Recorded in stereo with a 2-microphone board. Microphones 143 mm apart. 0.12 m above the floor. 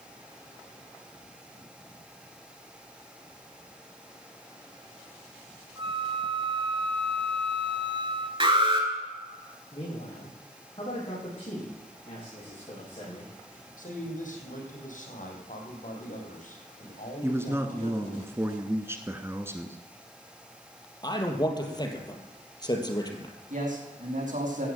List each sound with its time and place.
5.8 s a flute: 40° right (ahead or behind), 1.2 m
8.4 s an alarm: 35° right (ahead or behind), 3 m
9.7 s a man speaking: 40° left (ahead or behind), 7 m
13.8 s a man speaking: 65° left (ahead or behind), 5 m
17.2 s a man speaking: 20° right (ahead or behind), 1.1 m
21.0 s a man speaking: 30° left (ahead or behind), 3 m
23.5 s a man speaking: 70° right (ahead or behind), 5.5 m